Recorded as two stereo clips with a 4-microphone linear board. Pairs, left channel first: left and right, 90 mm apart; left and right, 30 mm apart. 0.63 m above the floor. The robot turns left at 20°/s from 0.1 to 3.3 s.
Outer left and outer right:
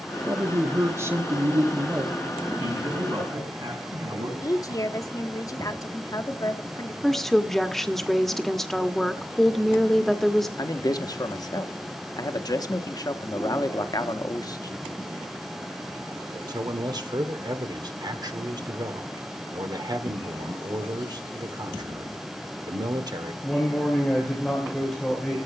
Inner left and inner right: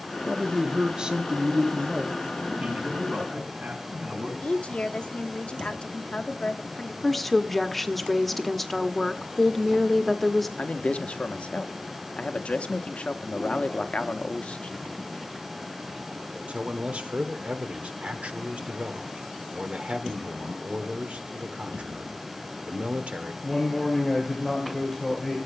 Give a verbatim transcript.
Probably heard something you didn't know. Each year, this team reaches out to compel the birth of freedom. The first two objections raised against our work hold merely that there was... I'm in business for myself. I have a dressmaking shop in the Raleigh block out on Old Street. So unless further evidence actually is developed, or the heaven-born orders to the contrary, the military... One morning I did not go till eight.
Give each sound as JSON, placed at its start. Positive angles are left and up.
{"t": 0.3, "sound": "a man speaking", "azimuth_deg": -55, "distance_m": 1.0}
{"t": 2.6, "sound": "a man speaking", "side_deg": -50, "distance_m": 8.0}
{"t": 4.4, "sound": "a woman speaking", "side_deg": 40, "distance_m": 1.0}
{"t": 7.0, "sound": "a woman speaking", "side_deg": 5, "distance_m": 1.1}
{"t": 10.6, "sound": "a man speaking", "side_deg": 45, "distance_m": 0.9}
{"t": 16.5, "sound": "a man speaking", "side_deg": -50, "distance_m": 1.4}
{"t": 23.4, "sound": "a man speaking", "side_deg": 5, "distance_m": 2.5}